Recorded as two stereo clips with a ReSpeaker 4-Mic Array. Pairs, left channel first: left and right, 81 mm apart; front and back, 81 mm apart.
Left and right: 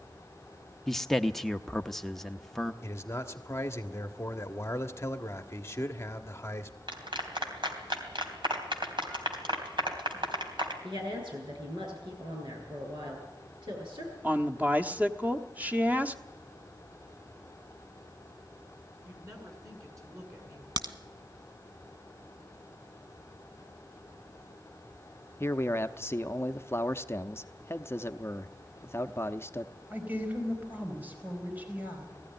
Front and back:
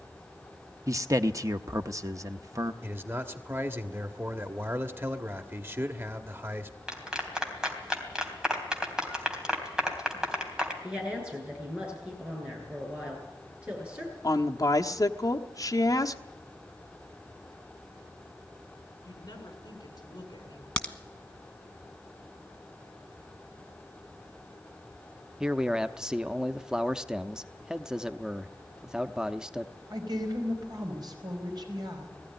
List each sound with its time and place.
0.9 s a man speaking: 175° left, 0.8 m
2.8 s a man speaking: 130° left, 1.4 m
6.9 s a clap: 100° right, 3 m
10.8 s a woman speaking: 105° right, 10 m
14.2 s a woman speaking: 25° right, 1.1 m
19.0 s a woman speaking: 40° right, 6 m
20.8 s a crack: 75° right, 1.0 m
25.4 s a man speaking: 105° left, 0.7 m
29.9 s a woman speaking: 155° right, 4 m